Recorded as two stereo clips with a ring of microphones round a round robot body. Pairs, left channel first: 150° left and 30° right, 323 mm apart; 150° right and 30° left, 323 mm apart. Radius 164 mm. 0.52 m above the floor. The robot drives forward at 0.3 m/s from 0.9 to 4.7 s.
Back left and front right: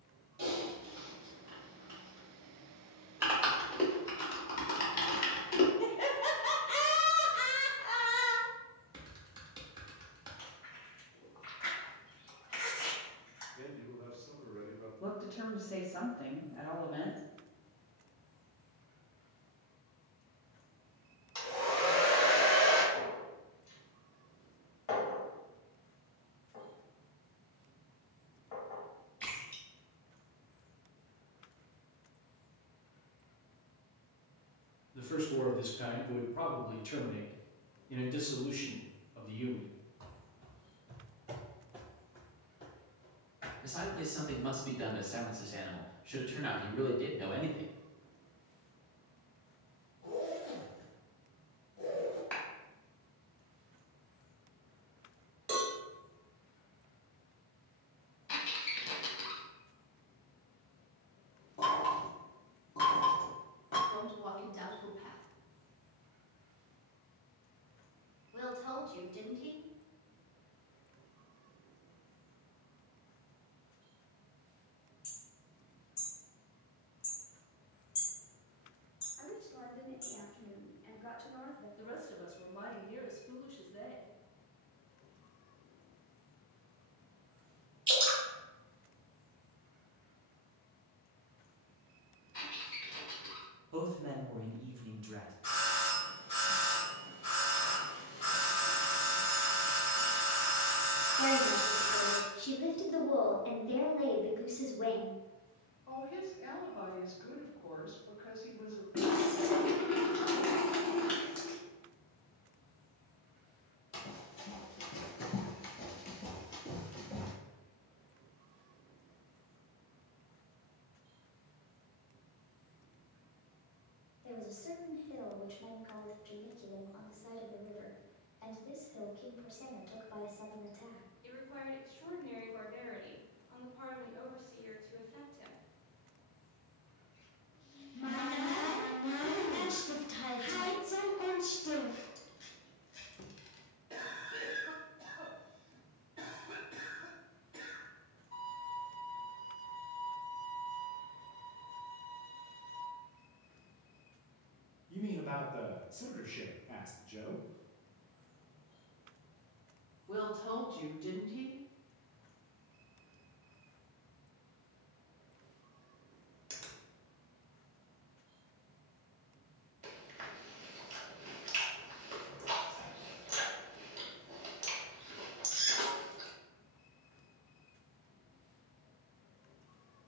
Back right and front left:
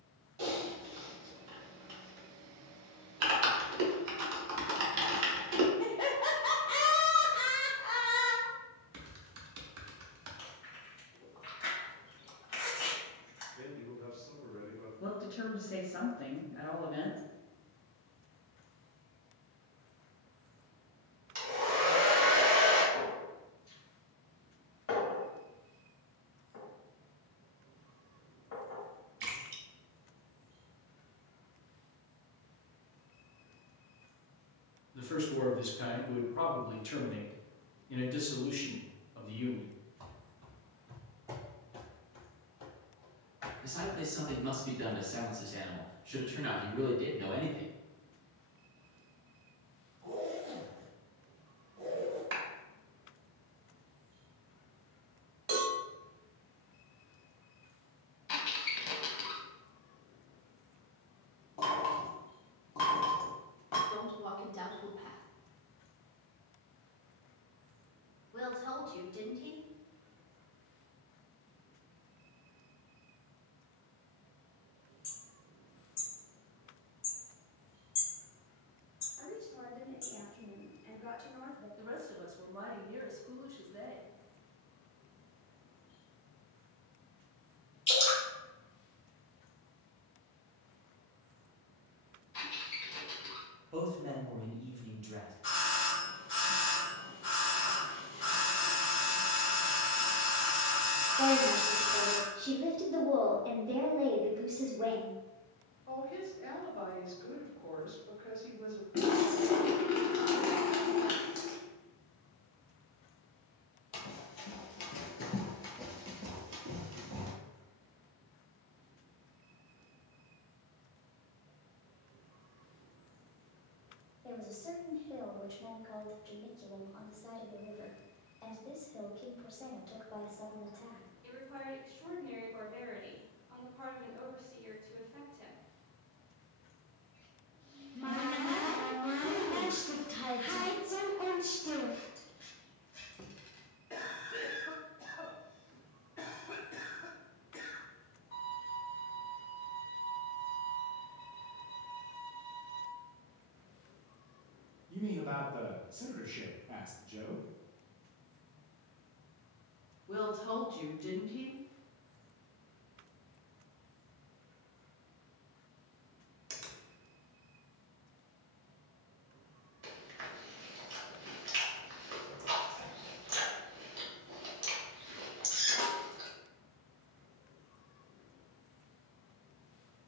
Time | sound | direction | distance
0.4 | typing on a keyboard | 30° left | 1.4 m
5.8 | laughter | 165° left | 0.6 m
8.9 | typing on a keyboard | 45° left | 0.6 m
10.4 | chewing | 145° right | 1.7 m
13.5 | a man speaking | 30° left | 0.9 m
15.0 | a woman speaking | 155° right | 0.7 m
21.4 | a hair dryer | 80° left | 1.3 m
22.9 | a clink | 165° left | 1.6 m
29.2 | a splash | 65° left | 0.7 m
34.9 | a man speaking | 165° right | 1.0 m
40.0 | running footsteps | 15° left | 0.9 m
43.6 | a man speaking | 50° left | 1.5 m
50.0 | a zipper | 105° left | 1.1 m
52.3 | a clap | 65° left | 0.8 m
55.5 | a cowbell | 20° left | 0.9 m
58.3 | a squeak | 175° right | 0.5 m
61.6 | knocking | 165° right | 1.1 m
63.9 | a woman speaking | 140° left | 1.6 m
68.3 | a woman speaking | 170° left | 1.4 m
75.0 | hammering | 170° right | 1.5 m
79.2 | a woman speaking | 115° left | 1.5 m
81.8 | a woman speaking | 100° left | 0.8 m
87.9 | dripping | 95° right | 1.0 m
92.3 | a squeak | 160° right | 1.8 m
93.7 | a man speaking | 25° right | 0.8 m
95.4 | a doorbell | 150° right | 1.6 m
101.2 | a woman speaking | 105° left | 1.0 m
105.9 | a woman speaking | 145° left | 1.6 m
108.9 | a splash | 125° right | 1.5 m
113.9 | running footsteps | 155° right | 1.1 m
124.2 | a woman speaking | 130° left | 1.7 m
131.2 | a woman speaking | 110° left | 1.5 m
137.0 | a cupboard door | 130° left | 0.5 m
143.9 | a cough | 75° right | 0.7 m
148.3 | a violin | 160° right | 1.8 m
154.9 | a man speaking | 100° left | 0.8 m
160.1 | a woman speaking | 150° right | 0.9 m
166.5 | a finger snap | 40° left | 0.7 m
169.8 | chewing | 20° left | 1.0 m
175.8 | a snare drum | 125° left | 1.2 m